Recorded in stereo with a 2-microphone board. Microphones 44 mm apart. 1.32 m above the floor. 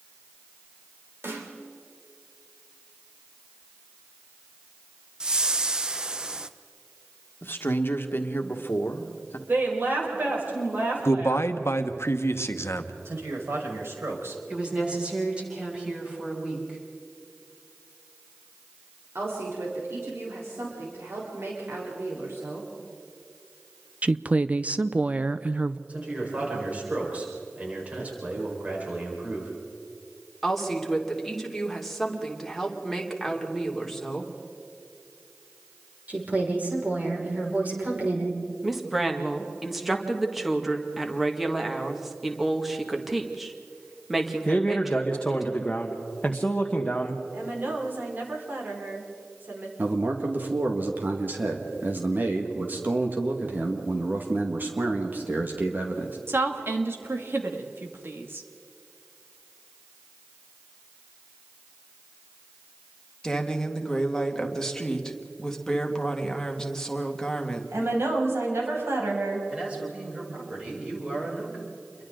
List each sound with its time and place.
1.2 s a snare drum: 70° right (ahead or behind), 3.5 m
5.2 s a whoosh: 15° right (ahead or behind), 0.7 m
7.4 s a man speaking: 55° left (ahead or behind), 1.7 m
9.5 s a woman speaking: 50° right (ahead or behind), 5.5 m
11.1 s a man speaking: 80° left, 1.3 m
13.1 s a man speaking: 70° right (ahead or behind), 5 m
14.5 s a woman speaking: 25° right (ahead or behind), 7 m
19.1 s a woman speaking: 85° right, 4 m
24.0 s a woman speaking: 35° right (ahead or behind), 0.7 m
25.9 s a man speaking: 35° right (ahead or behind), 5 m
30.4 s a woman speaking: 5° left (ahead or behind), 3 m
36.1 s a woman speaking: 40° right (ahead or behind), 5.5 m
38.6 s a woman speaking: centre (ahead or behind), 2 m
44.5 s a man speaking: 25° left (ahead or behind), 1.4 m
47.3 s a woman speaking: 50° right (ahead or behind), 5 m
49.8 s a man speaking: 50° right (ahead or behind), 1.9 m
56.3 s a woman speaking: 65° right (ahead or behind), 2.5 m
63.2 s a woman speaking: 15° left (ahead or behind), 2 m
67.7 s a woman speaking: 85° right, 6.5 m
69.5 s a man speaking: 25° right (ahead or behind), 7.5 m